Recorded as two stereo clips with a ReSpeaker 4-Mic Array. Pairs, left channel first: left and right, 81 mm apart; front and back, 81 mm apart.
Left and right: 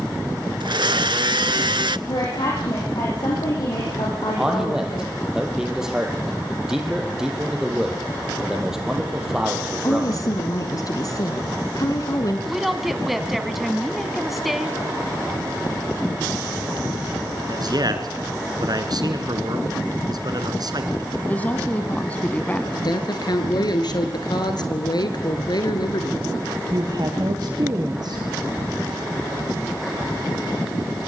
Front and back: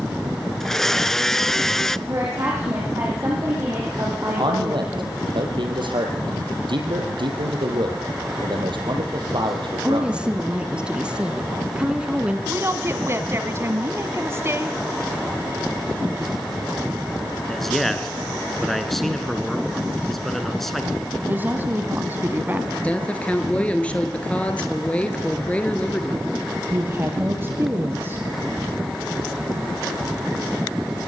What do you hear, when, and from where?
0.6 s a blender: 85° right, 0.6 m
2.1 s a woman speaking: 125° left, 8.5 m
4.3 s a man speaking: 170° right, 5.5 m
9.8 s a woman speaking: 105° left, 2 m
12.5 s a woman speaking: 175° right, 1.7 m
17.5 s a man speaking: 85° right, 3 m
21.3 s a woman speaking: 145° left, 1.7 m
22.7 s a woman speaking: 70° left, 3 m
26.7 s a woman speaking: 120° right, 6 m